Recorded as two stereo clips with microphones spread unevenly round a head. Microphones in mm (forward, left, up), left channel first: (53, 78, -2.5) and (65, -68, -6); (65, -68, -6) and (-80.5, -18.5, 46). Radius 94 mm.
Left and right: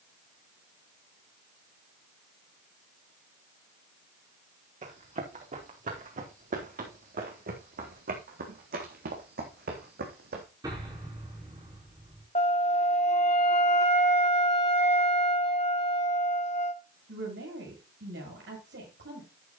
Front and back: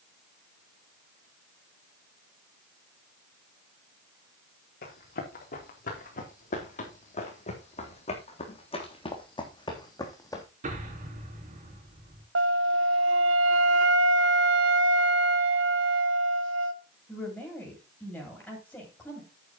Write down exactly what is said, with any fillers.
You were married, you know, at Saint Clement's.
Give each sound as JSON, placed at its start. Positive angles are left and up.
{"t": 4.8, "sound": "running footsteps", "azimuth_deg": -50, "distance_m": 5.0}
{"t": 10.6, "sound": "an explosion", "azimuth_deg": -160, "distance_m": 5.0}
{"t": 12.3, "sound": "a flute", "azimuth_deg": 155, "distance_m": 1.1}
{"t": 17.1, "sound": "a woman speaking", "azimuth_deg": -100, "distance_m": 7.5}